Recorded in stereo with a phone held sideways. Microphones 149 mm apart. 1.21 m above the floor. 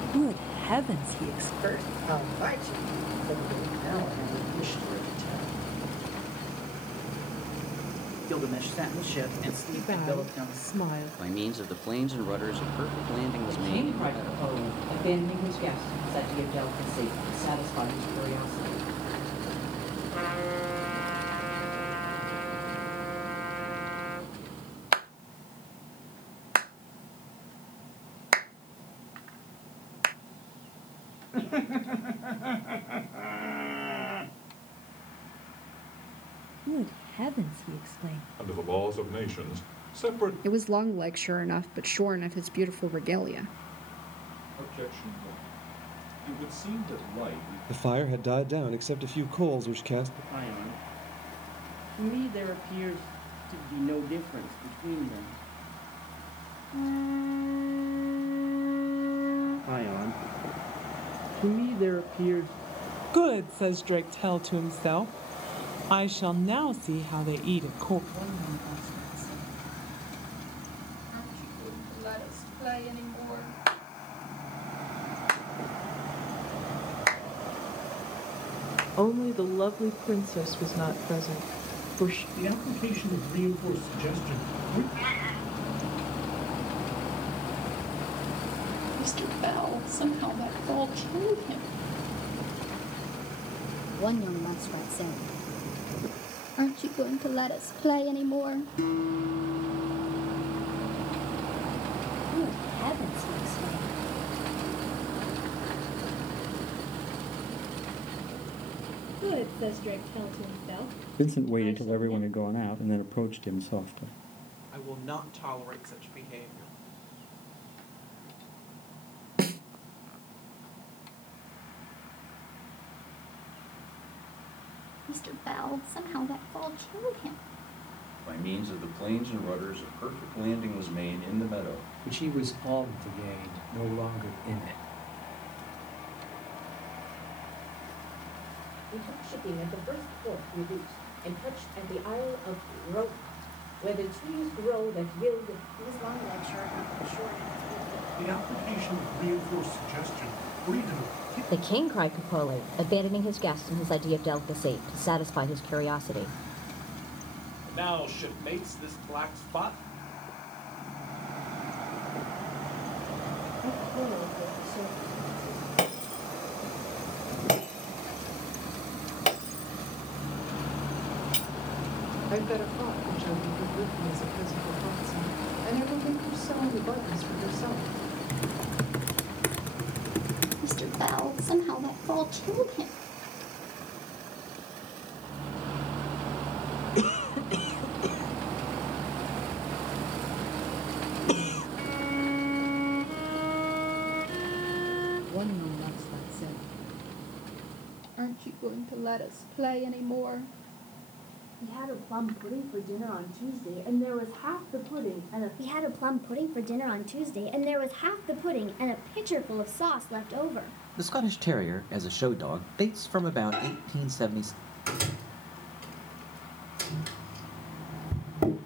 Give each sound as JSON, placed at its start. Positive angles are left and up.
{"t": 0.1, "sound": "a woman speaking", "side_deg": -15, "distance_m": 0.7}
{"t": 1.6, "sound": "a man speaking", "side_deg": -75, "distance_m": 5.5}
{"t": 3.8, "sound": "a man speaking", "side_deg": -15, "distance_m": 8.0}
{"t": 8.3, "sound": "a man speaking", "side_deg": -10, "distance_m": 3.5}
{"t": 9.7, "sound": "a woman speaking", "side_deg": 75, "distance_m": 0.8}
{"t": 11.2, "sound": "a man speaking", "side_deg": 0, "distance_m": 0.6}
{"t": 13.5, "sound": "a woman speaking", "side_deg": -30, "distance_m": 5.5}
{"t": 20.1, "sound": "a trumpet", "side_deg": 0, "distance_m": 6.0}
{"t": 24.9, "sound": "a clap", "side_deg": -70, "distance_m": 0.5}
{"t": 31.3, "sound": "laughter", "side_deg": 5, "distance_m": 2.5}
{"t": 36.7, "sound": "a woman speaking", "side_deg": -70, "distance_m": 0.6}
{"t": 38.4, "sound": "a man speaking", "side_deg": 5, "distance_m": 3.5}
{"t": 40.4, "sound": "a woman speaking", "side_deg": -75, "distance_m": 0.6}
{"t": 44.6, "sound": "a man speaking", "side_deg": -50, "distance_m": 5.5}
{"t": 47.7, "sound": "a man speaking", "side_deg": -45, "distance_m": 0.6}
{"t": 50.3, "sound": "a man speaking", "side_deg": -65, "distance_m": 1.9}
{"t": 56.7, "sound": "a flute", "side_deg": 45, "distance_m": 2.0}
{"t": 59.7, "sound": "a man speaking", "side_deg": -75, "distance_m": 0.9}
{"t": 63.1, "sound": "a woman speaking", "side_deg": -40, "distance_m": 0.6}
{"t": 68.1, "sound": "a woman speaking", "side_deg": -60, "distance_m": 8.0}
{"t": 73.7, "sound": "a clap", "side_deg": -80, "distance_m": 2.5}
{"t": 79.0, "sound": "a woman speaking", "side_deg": 10, "distance_m": 1.4}
{"t": 82.3, "sound": "a man speaking", "side_deg": 60, "distance_m": 2.5}
{"t": 84.9, "sound": "a cat meowing", "side_deg": -75, "distance_m": 4.5}
{"t": 89.0, "sound": "a woman speaking", "side_deg": -50, "distance_m": 3.0}
{"t": 94.0, "sound": "a woman speaking", "side_deg": 35, "distance_m": 0.6}
{"t": 98.8, "sound": "a guitar", "side_deg": 60, "distance_m": 3.5}
{"t": 102.3, "sound": "a woman speaking", "side_deg": -20, "distance_m": 4.0}
{"t": 109.2, "sound": "a woman speaking", "side_deg": -45, "distance_m": 3.5}
{"t": 111.2, "sound": "a man speaking", "side_deg": 50, "distance_m": 0.8}
{"t": 114.7, "sound": "a woman speaking", "side_deg": -5, "distance_m": 4.5}
{"t": 119.4, "sound": "a snare drum", "side_deg": -75, "distance_m": 0.6}
{"t": 125.1, "sound": "a woman speaking", "side_deg": 10, "distance_m": 2.0}
{"t": 128.2, "sound": "a man speaking", "side_deg": -10, "distance_m": 6.0}
{"t": 132.1, "sound": "a man speaking", "side_deg": -80, "distance_m": 4.0}
{"t": 138.9, "sound": "a woman speaking", "side_deg": 5, "distance_m": 5.5}
{"t": 145.8, "sound": "a woman speaking", "side_deg": -10, "distance_m": 7.0}
{"t": 148.2, "sound": "a man speaking", "side_deg": -15, "distance_m": 7.5}
{"t": 151.5, "sound": "a woman speaking", "side_deg": 20, "distance_m": 0.7}
{"t": 157.7, "sound": "a man speaking", "side_deg": -25, "distance_m": 4.5}
{"t": 163.6, "sound": "a woman speaking", "side_deg": -65, "distance_m": 2.5}
{"t": 165.8, "sound": "breaking glass", "side_deg": 50, "distance_m": 1.3}
{"t": 172.3, "sound": "a woman speaking", "side_deg": 0, "distance_m": 5.5}
{"t": 178.3, "sound": "typing on a keyboard", "side_deg": 10, "distance_m": 0.5}
{"t": 180.6, "sound": "a woman speaking", "side_deg": -25, "distance_m": 3.5}
{"t": 186.9, "sound": "a cough", "side_deg": 45, "distance_m": 0.8}
{"t": 191.8, "sound": "a violin", "side_deg": -60, "distance_m": 2.0}
{"t": 195.3, "sound": "a woman speaking", "side_deg": -55, "distance_m": 0.8}
{"t": 201.6, "sound": "a woman speaking", "side_deg": -20, "distance_m": 3.5}
{"t": 205.6, "sound": "a woman speaking", "side_deg": -50, "distance_m": 1.4}
{"t": 211.0, "sound": "a man speaking", "side_deg": -25, "distance_m": 1.3}
{"t": 213.5, "sound": "a microwave", "side_deg": -75, "distance_m": 4.0}